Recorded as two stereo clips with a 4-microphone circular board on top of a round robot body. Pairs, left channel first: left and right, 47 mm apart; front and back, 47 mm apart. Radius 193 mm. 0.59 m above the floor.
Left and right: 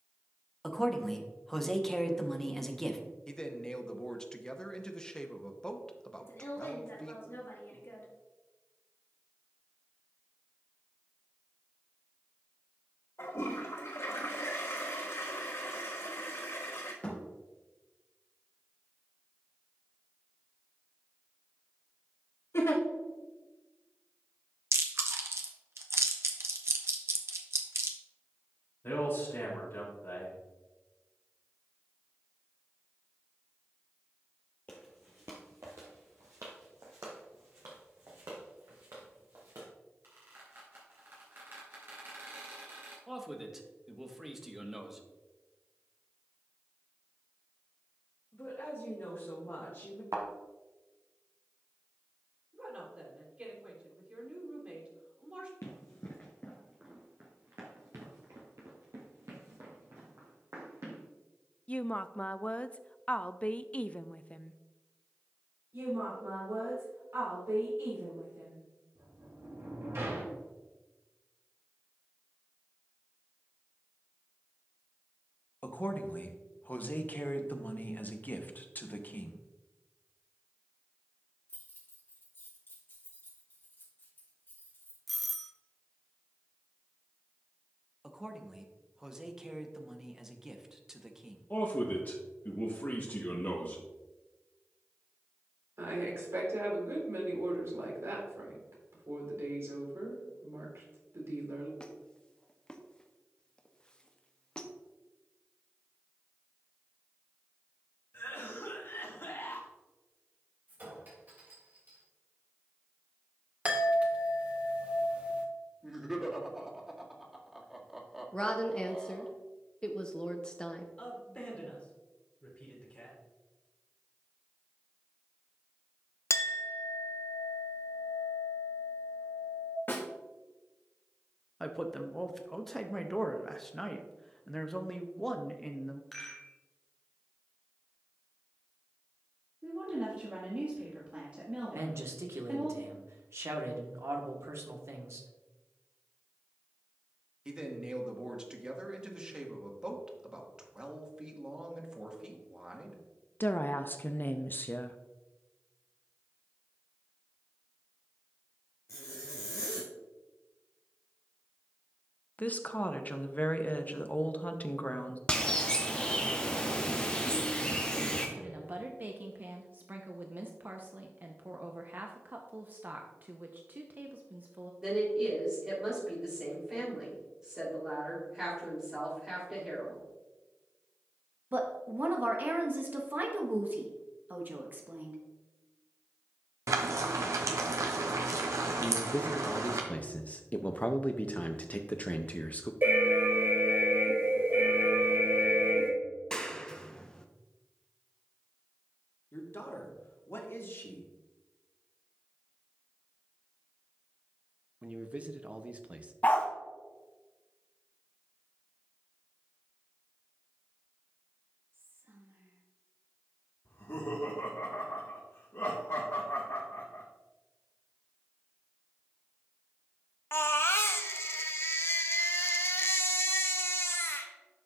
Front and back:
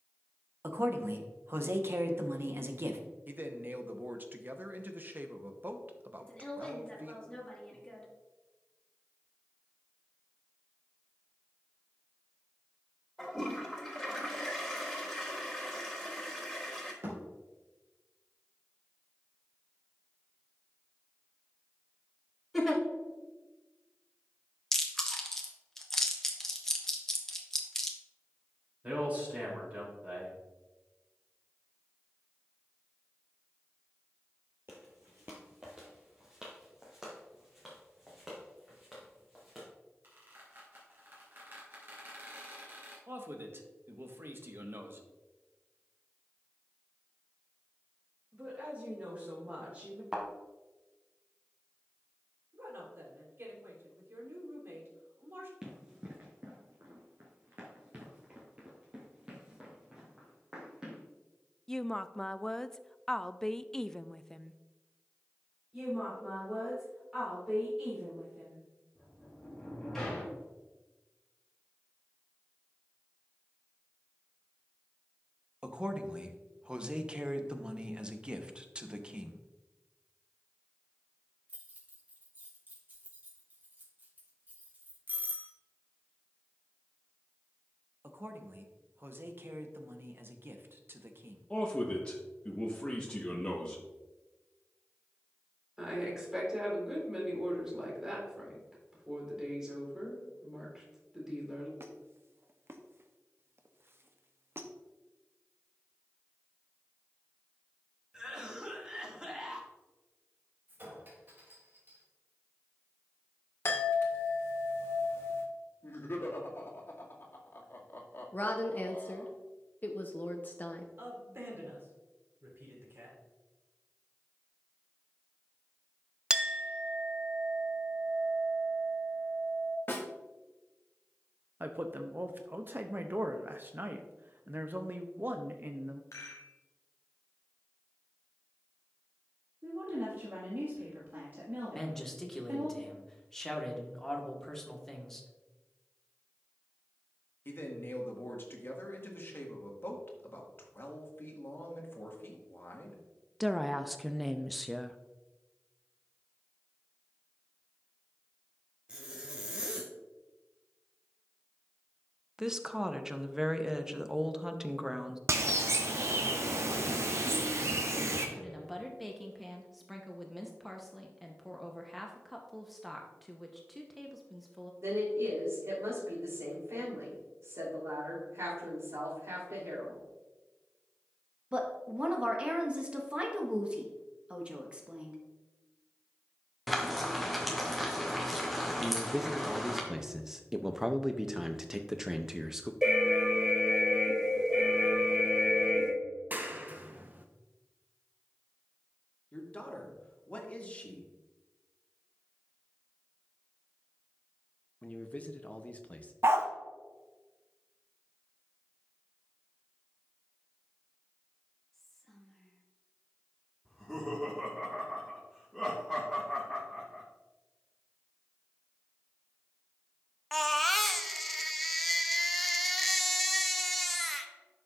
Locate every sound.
0.6 s a man speaking: 170° left, 1.4 m
3.3 s a man speaking: 155° left, 1.2 m
6.2 s a woman speaking: 65° left, 2.5 m
13.2 s a toilet flushing: 90° left, 4 m
17.0 s a thud: 150° left, 2.5 m
22.5 s a giggle: 90° left, 3.5 m
24.7 s chewing: 80° right, 1.3 m
28.8 s a man speaking: 125° left, 3.5 m
34.7 s footsteps: 155° left, 0.6 m; by 39.7 s 95° right, 3 m
40.0 s a squeak: 135° right, 1.8 m
43.1 s a man speaking: 170° right, 1.6 m
48.3 s a woman speaking: 130° left, 2.5 m
50.1 s a thud: 105° right, 0.8 m
52.5 s a woman speaking: 155° right, 3.5 m
55.6 s running footsteps: 110° left, 0.8 m; by 61.0 s 110° right, 2.5 m
61.7 s a woman speaking: 65° left, 0.6 m
65.7 s a woman speaking: 105° right, 4.5 m
69.0 s a sliding door: 80° right, 4 m
75.6 s a man speaking: 120° left, 1.2 m
81.5 s keys jangling: 130° left, 3 m
85.1 s a doorbell: 175° left, 1.2 m
88.0 s a man speaking: 170° right, 1.3 m
91.5 s a man speaking: 65° left, 1.4 m
95.8 s a woman speaking: 105° right, 4 m
101.8 s a squeak: 155° left, 1.0 m
108.1 s a cough: 105° left, 2 m
110.7 s a clink: 140° right, 3 m
113.7 s a chime: 30° right, 1.9 m
115.8 s laughter: 10° right, 2 m
118.3 s a woman speaking: 25° left, 1.0 m
121.0 s a man speaking: 150° left, 4 m
126.3 s a clink: 105° left, 0.6 m
129.9 s a snare drum: 45° left, 0.9 m
131.6 s a man speaking: 170° left, 0.8 m
136.1 s a rattle: straight ahead, 0.8 m
139.6 s a woman speaking: 150° right, 2.0 m
141.7 s a man speaking: 80° right, 1.7 m
147.4 s a man speaking: 25° right, 1.9 m
153.4 s a woman speaking: 90° left, 0.7 m
158.9 s a zipper: 110° left, 0.7 m
162.4 s a woman speaking: 110° left, 1.0 m
165.3 s a bird: 160° left, 0.7 m
168.4 s a woman speaking: 90° right, 1.1 m
174.8 s a woman speaking: 170° right, 3.5 m
181.5 s a woman speaking: 125° right, 1.6 m
186.7 s frying: 90° right, 0.6 m
188.8 s a man speaking: 105° left, 0.8 m
192.8 s an alarm: 110° right, 2 m
196.3 s a clap: 155° left, 1.2 m
199.3 s a man speaking: 60° left, 1.7 m
204.8 s a man speaking: 45° right, 1.0 m
206.2 s a dog barking: 145° left, 0.7 m
211.7 s whispering: 80° right, 1.9 m
213.7 s laughter: 95° left, 1.8 m
220.3 s a baby crying: 85° left, 1.0 m